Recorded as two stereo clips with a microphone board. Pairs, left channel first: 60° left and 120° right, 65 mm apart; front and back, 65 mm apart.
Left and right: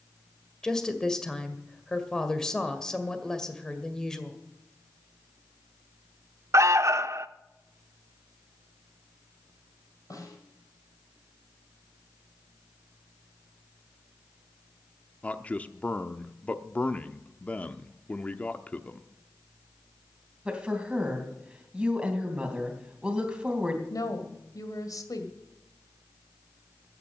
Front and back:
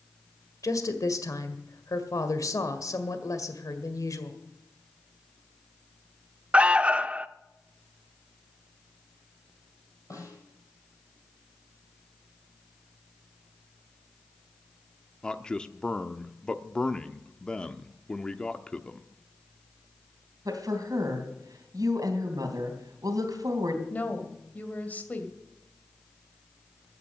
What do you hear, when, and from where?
0.6 s a woman speaking: 20° right, 1.8 m
6.5 s an alarm: 115° right, 0.5 m
10.1 s a snare drum: 35° left, 6 m
15.2 s a man speaking: 50° left, 0.7 m
20.4 s a woman speaking: 165° left, 3 m
23.9 s a woman speaking: 60° left, 2 m